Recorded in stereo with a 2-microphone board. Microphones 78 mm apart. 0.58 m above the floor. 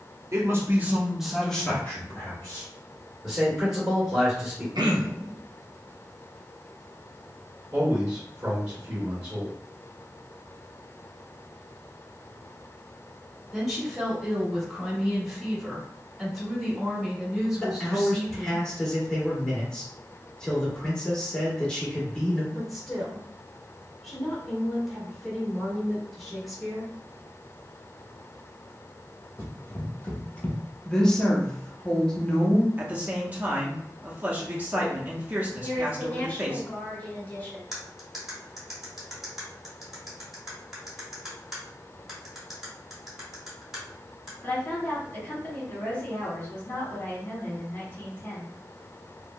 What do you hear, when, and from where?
0.3 s a man speaking: 40° right (ahead or behind), 0.9 m; by 2.7 s 40° left (ahead or behind), 1.3 m
3.2 s a man speaking: 5° right (ahead or behind), 1.6 m
4.8 s throat clearing: 90° right, 0.8 m
7.7 s a man speaking: 20° right (ahead or behind), 1.5 m
13.5 s a woman speaking: centre (ahead or behind), 1.8 m
17.6 s a man speaking: 10° left (ahead or behind), 1.3 m
22.5 s a woman speaking: centre (ahead or behind), 1.5 m
29.4 s running footsteps: 25° left (ahead or behind), 1.5 m; by 30.6 s 20° left (ahead or behind), 0.8 m
30.9 s a woman speaking: 10° left (ahead or behind), 0.9 m
32.8 s a man speaking: 20° right (ahead or behind), 0.7 m
35.6 s a woman speaking: 20° left (ahead or behind), 1.7 m
37.7 s cutlery clinking: 5° right (ahead or behind), 1.5 m
44.4 s a woman speaking: 25° left (ahead or behind), 1.6 m